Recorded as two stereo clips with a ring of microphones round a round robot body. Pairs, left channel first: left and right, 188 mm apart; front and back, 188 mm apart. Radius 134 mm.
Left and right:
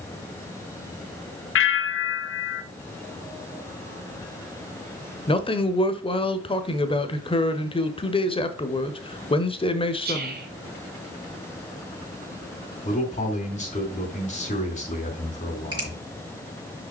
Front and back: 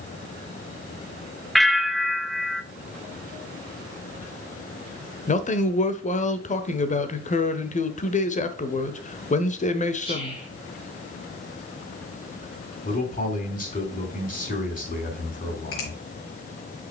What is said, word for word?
Nothing worthwhile talking about occurred until two days afterwards, Wednesday, May seventh. Little Pauline stood looking seriously at him for a while.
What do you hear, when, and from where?
1.6 s a bell: 90° left, 0.7 m
5.3 s a man speaking: 35° left, 1.2 m
10.0 s whispering: 65° right, 2 m
12.8 s a man speaking: 40° left, 4 m
15.7 s a finger snap: 25° right, 3.5 m